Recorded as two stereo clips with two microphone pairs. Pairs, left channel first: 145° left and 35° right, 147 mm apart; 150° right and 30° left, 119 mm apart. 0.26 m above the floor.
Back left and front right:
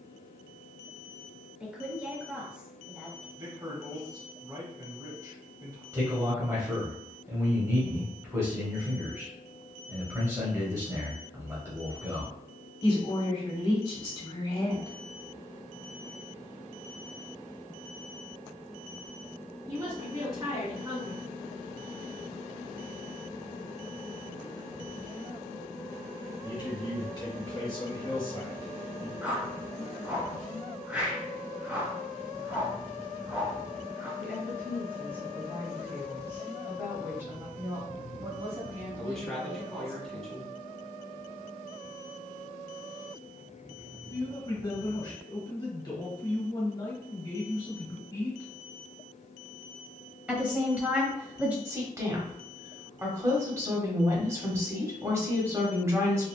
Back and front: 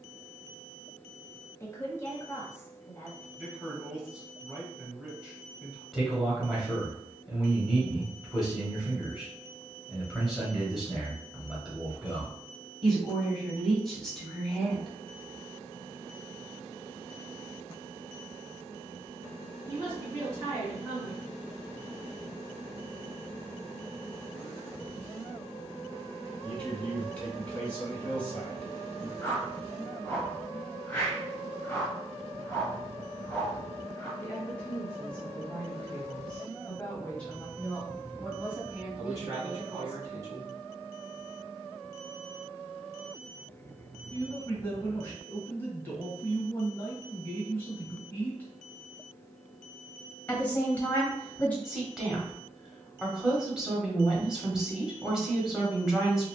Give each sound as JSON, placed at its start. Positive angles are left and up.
{"t": 1.6, "sound": "a woman speaking", "azimuth_deg": -110, "distance_m": 1.2}
{"t": 3.4, "sound": "a man speaking", "azimuth_deg": -40, "distance_m": 1.1}
{"t": 5.9, "sound": "a man speaking", "azimuth_deg": -55, "distance_m": 1.1}
{"t": 12.8, "sound": "a woman speaking", "azimuth_deg": 125, "distance_m": 1.3}
{"t": 19.7, "sound": "a woman speaking", "azimuth_deg": 5, "distance_m": 1.7}
{"t": 26.4, "sound": "a man speaking", "azimuth_deg": 145, "distance_m": 1.7}
{"t": 29.2, "sound": "a whoosh", "azimuth_deg": -95, "distance_m": 1.5}
{"t": 34.2, "sound": "a woman speaking", "azimuth_deg": -85, "distance_m": 1.1}
{"t": 37.6, "sound": "a woman speaking", "azimuth_deg": -40, "distance_m": 1.2}
{"t": 39.0, "sound": "a man speaking", "azimuth_deg": 65, "distance_m": 1.1}
{"t": 44.1, "sound": "a man speaking", "azimuth_deg": 155, "distance_m": 1.7}
{"t": 50.3, "sound": "a woman speaking", "azimuth_deg": -100, "distance_m": 1.1}
{"t": 51.6, "sound": "a woman speaking", "azimuth_deg": -45, "distance_m": 1.0}